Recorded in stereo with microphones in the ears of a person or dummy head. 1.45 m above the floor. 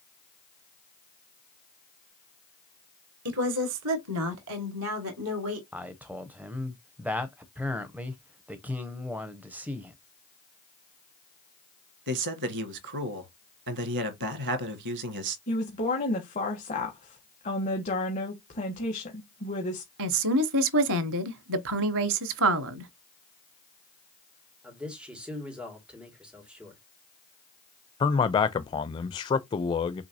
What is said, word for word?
It was a slip knot, and now that no weight... I told him that apparently the king wanted to see him. They said that he was cruel, and that he had a bad habit of using his... He was born in the far south, on the Darno plantation, where this... As soon as this was ended, the pony races followed. Of this she soon resolved to make herself sure. Turned my back upon them, struck the lug,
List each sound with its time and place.
3.2 s a woman speaking: 55° right (ahead or behind), 1.0 m; by 5.6 s 85° right, 2 m
5.7 s a man speaking: 10° right (ahead or behind), 0.6 m
12.1 s a man speaking: 65° right (ahead or behind), 1.0 m
15.5 s a woman speaking: 40° left (ahead or behind), 1.1 m
20.0 s a woman speaking: 75° right (ahead or behind), 0.7 m
24.6 s a man speaking: 5° right (ahead or behind), 2 m
28.0 s a man speaking: 20° left (ahead or behind), 0.5 m